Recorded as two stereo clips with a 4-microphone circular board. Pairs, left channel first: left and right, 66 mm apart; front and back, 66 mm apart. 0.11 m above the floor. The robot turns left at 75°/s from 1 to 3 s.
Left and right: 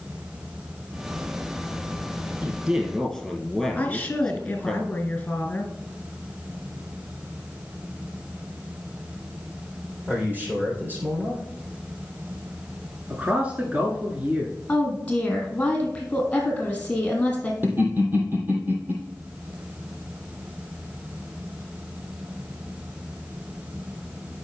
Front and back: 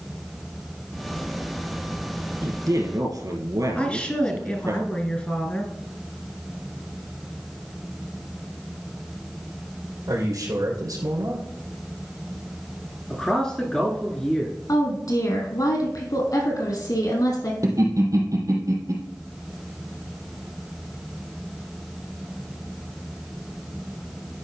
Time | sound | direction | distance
2.4 | a man speaking | 135° right | 2.5 m
3.8 | a woman speaking | 50° left | 1.4 m
10.1 | a man speaking | 150° right | 3 m
13.1 | a man speaking | 60° right | 1.3 m
14.7 | a woman speaking | 20° left | 3 m
17.6 | laughter | 145° right | 3 m